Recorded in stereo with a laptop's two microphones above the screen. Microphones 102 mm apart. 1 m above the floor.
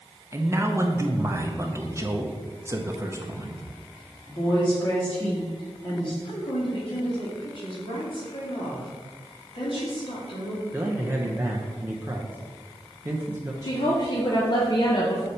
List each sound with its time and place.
0.3 s a man speaking: 25° right (ahead or behind), 0.7 m
4.3 s a woman speaking: 40° left (ahead or behind), 1.6 m
6.2 s a woman speaking: 50° left (ahead or behind), 2 m
10.7 s a man speaking: 20° right (ahead or behind), 0.6 m
13.6 s a woman speaking: 40° left (ahead or behind), 1.0 m